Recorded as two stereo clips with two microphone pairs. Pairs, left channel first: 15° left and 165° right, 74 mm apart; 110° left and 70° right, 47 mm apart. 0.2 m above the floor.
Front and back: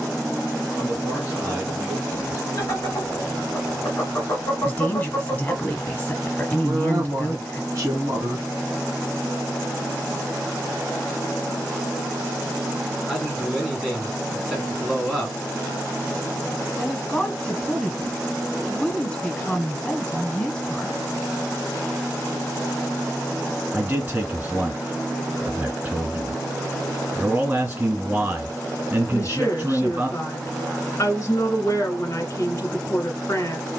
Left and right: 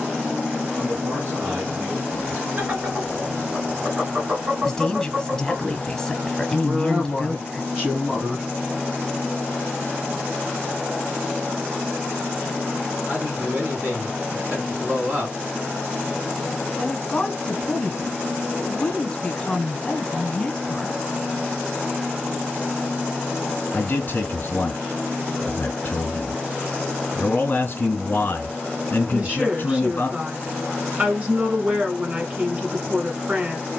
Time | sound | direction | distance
0.8 | a man speaking | 95° right | 1.9 m
2.6 | laughter | 30° right | 3 m
4.6 | a woman speaking | 40° left | 1.1 m
6.6 | a woman speaking | 140° right | 1.5 m
13.1 | a man speaking | 75° right | 2 m
16.8 | a woman speaking | 75° left | 1.2 m
23.7 | a man speaking | 145° left | 2.0 m
29.1 | a woman speaking | 25° right | 1.6 m